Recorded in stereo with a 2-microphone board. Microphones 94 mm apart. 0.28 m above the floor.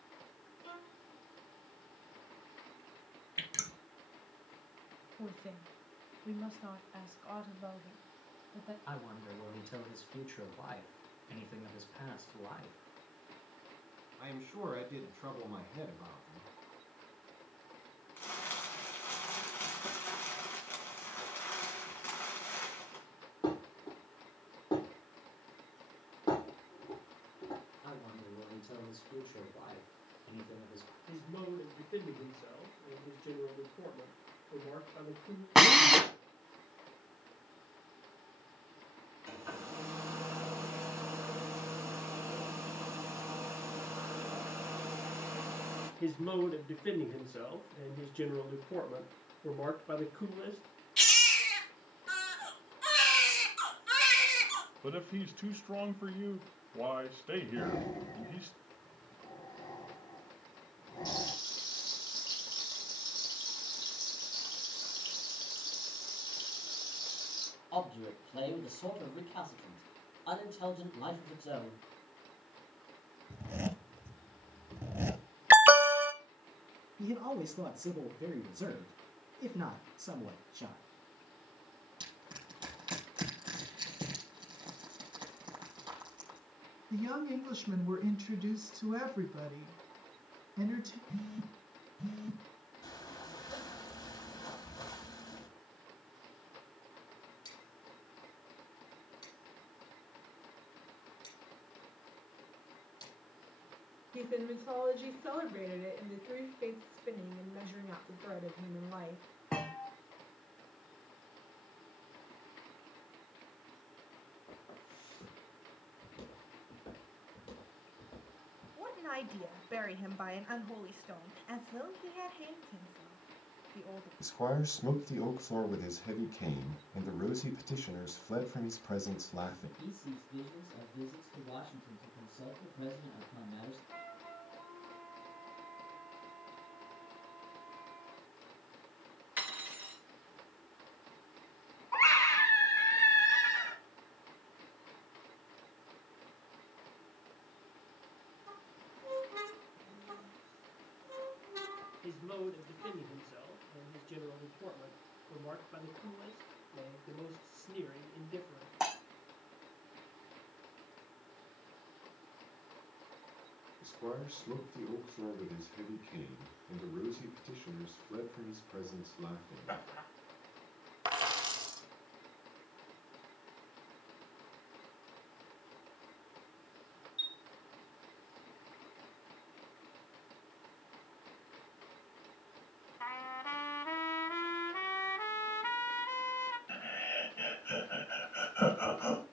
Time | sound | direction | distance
0.6 | a violin | 65° left (ahead or behind) | 4.5 m
3.4 | dripping | 40° right (ahead or behind) | 1.1 m
5.2 | a woman speaking | 15° right (ahead or behind) | 1.3 m
8.8 | a man speaking | 10° left (ahead or behind) | 1.9 m
14.2 | a man speaking | 30° right (ahead or behind) | 3 m
18.2 | crumpling | 20° left (ahead or behind) | 2.5 m
23.4 | dishes clattering | 50° left (ahead or behind) | 5.5 m
27.8 | a man speaking | 55° left (ahead or behind) | 5.5 m
31.1 | a man speaking | 40° left (ahead or behind) | 5 m
35.5 | a drill | 5° right (ahead or behind) | 1.3 m
39.3 | a hair dryer | 30° right (ahead or behind) | 2 m
46.0 | a man speaking | 10° left (ahead or behind) | 3 m
51.0 | a baby crying | 5° left (ahead or behind) | 3.5 m
54.8 | a man speaking | 20° right (ahead or behind) | 0.9 m
57.6 | breathing | 50° left (ahead or behind) | 0.8 m
61.0 | frying | 50° left (ahead or behind) | 6 m
67.7 | a man speaking | 75° left (ahead or behind) | 5.5 m
73.3 | a zipper | 30° right (ahead or behind) | 1.2 m
75.5 | an alarm | 20° right (ahead or behind) | 0.6 m
77.0 | a man speaking | 45° right (ahead or behind) | 3 m
82.0 | crushing | 55° right (ahead or behind) | 3.5 m
86.9 | a woman speaking | 50° right (ahead or behind) | 2 m
91.1 | a phone buzzing | 5° right (ahead or behind) | 1.0 m
92.8 | breathing | 50° left (ahead or behind) | 1.5 m
97.5 | scissors | 45° left (ahead or behind) | 6.5 m
104.1 | a woman speaking | 20° right (ahead or behind) | 3 m
109.5 | a thud | 10° left (ahead or behind) | 1.7 m
114.5 | footsteps | 55° left (ahead or behind) | 6.5 m
118.8 | a woman speaking | 15° right (ahead or behind) | 0.9 m
124.2 | a man speaking | 35° left (ahead or behind) | 1.5 m
129.8 | a man speaking | 70° left (ahead or behind) | 5.5 m
133.9 | a flute | 15° right (ahead or behind) | 2 m
139.4 | cutlery clinking | 20° right (ahead or behind) | 3 m
141.9 | a scream | 30° left (ahead or behind) | 2 m
148.5 | a squeak | 35° right (ahead or behind) | 0.6 m
152.0 | a man speaking | 5° left (ahead or behind) | 3 m
158.8 | breaking glass | 5° right (ahead or behind) | 3 m
163.8 | a man speaking | 15° right (ahead or behind) | 3 m
169.7 | laughter | 30° left (ahead or behind) | 1.6 m
171.1 | a dropped coin | 55° right (ahead or behind) | 1.2 m
177.2 | a chime | 50° left (ahead or behind) | 4 m
183.0 | a trumpet | 30° left (ahead or behind) | 0.6 m
186.7 | laughter | 25° left (ahead or behind) | 1.7 m